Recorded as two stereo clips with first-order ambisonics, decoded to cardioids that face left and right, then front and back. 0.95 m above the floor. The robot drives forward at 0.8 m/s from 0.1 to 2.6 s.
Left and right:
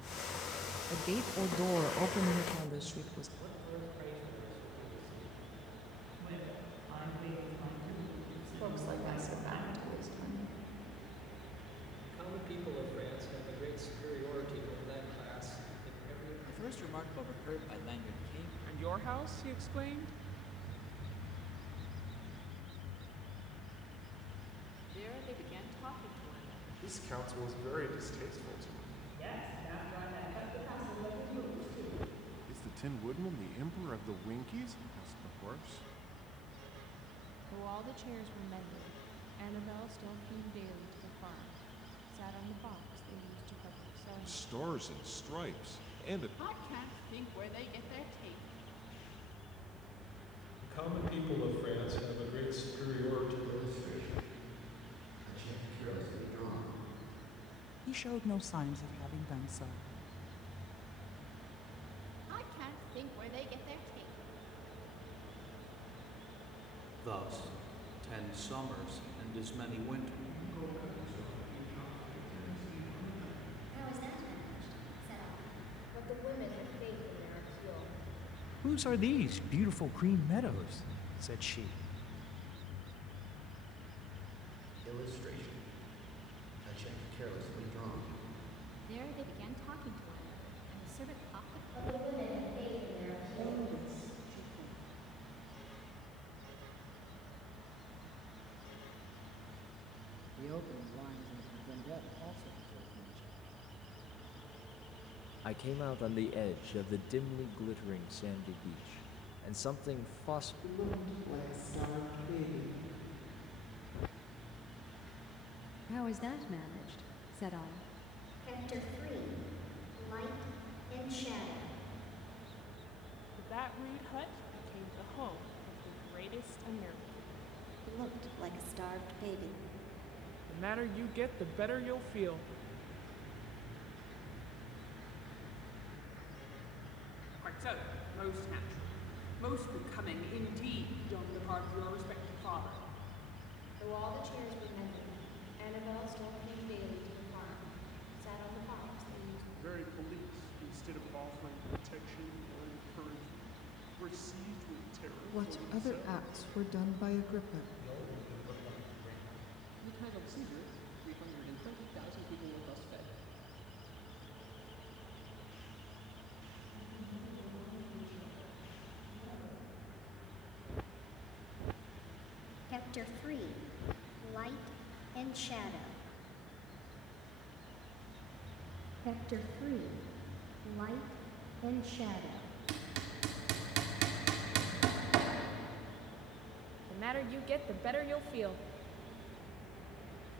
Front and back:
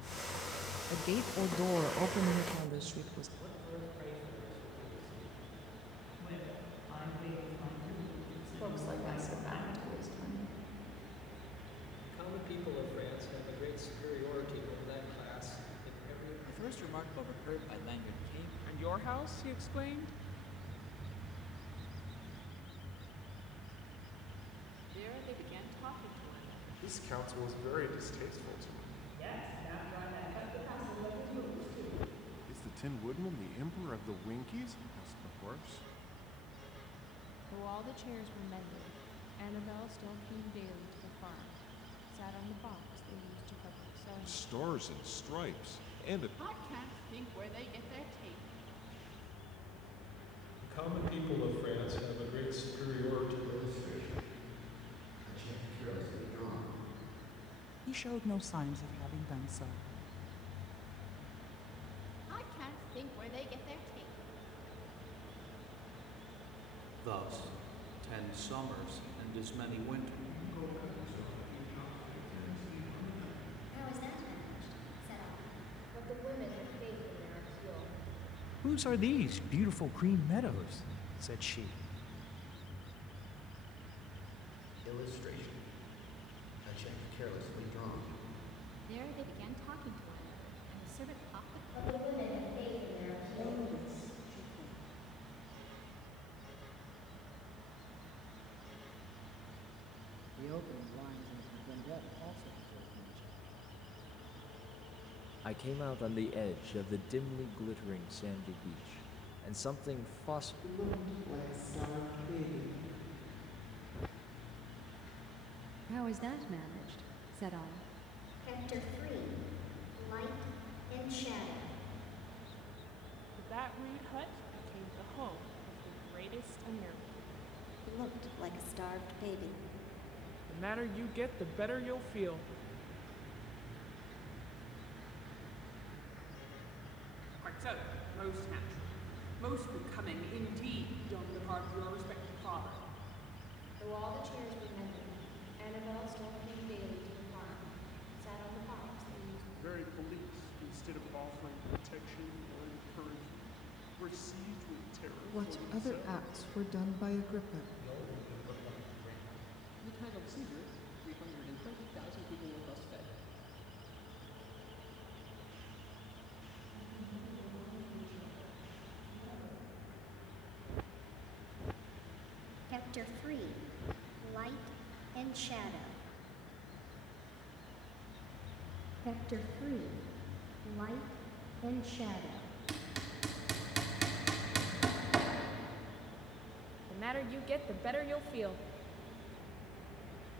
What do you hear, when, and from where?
0.9 s a woman speaking: straight ahead, 0.9 m; by 3.3 s straight behind, 0.8 m
3.4 s a man speaking: 90° right, 4 m
6.2 s a woman speaking: 70° right, 6 m
8.6 s a woman speaking: 90° right, 4.5 m
12.0 s a man speaking: 25° right, 3.5 m
16.5 s a man speaking: 25° left, 1.5 m
18.7 s a woman speaking: 40° right, 0.7 m
24.9 s a woman speaking: 170° left, 2 m
26.8 s a man speaking: 5° left, 2.5 m
29.1 s a woman speaking: 150° right, 3.5 m
32.5 s a man speaking: 85° right, 0.6 m
37.5 s a woman speaking: 50° right, 0.9 m
44.2 s a man speaking: 10° right, 0.5 m
46.4 s a woman speaking: 110° left, 1.6 m
50.6 s a man speaking: 40° left, 5.5 m
53.5 s a man speaking: 120° right, 9.5 m
57.9 s a woman speaking: 65° left, 0.5 m
62.3 s a woman speaking: 75° right, 1.6 m
67.0 s a man speaking: 160° right, 2 m
70.3 s a man speaking: 10° left, 8 m
73.7 s a woman speaking: 40° right, 5 m
75.9 s a woman speaking: 115° left, 4 m
78.6 s a man speaking: 45° left, 0.6 m
84.8 s a man speaking: 30° right, 4 m
88.9 s a woman speaking: 150° right, 1.3 m
91.7 s a woman speaking: 15° right, 6.5 m
93.4 s a woman speaking: 80° right, 2 m
100.4 s a man speaking: 145° right, 1.0 m
105.4 s a man speaking: 65° left, 0.5 m
110.6 s a woman speaking: 75° left, 3.5 m
115.9 s a woman speaking: 150° left, 0.8 m
118.4 s a woman speaking: 20° left, 3.5 m
123.4 s a woman speaking: 135° left, 1.1 m
127.9 s a woman speaking: 45° right, 1.7 m
130.5 s a woman speaking: 100° right, 0.5 m
137.4 s a woman speaking: 125° left, 2.5 m
143.8 s a woman speaking: 85° left, 4 m
149.6 s a man speaking: 40° right, 1.8 m
155.3 s a woman speaking: 70° left, 1.0 m
157.8 s a man speaking: 40° left, 3.5 m
159.8 s a man speaking: 80° right, 1.5 m
166.7 s a woman speaking: 170° left, 9.5 m
172.7 s a woman speaking: 145° left, 1.7 m
179.0 s a woman speaking: 110° right, 1.5 m
182.7 s hammering: 115° right, 2 m
186.9 s a woman speaking: 110° right, 0.9 m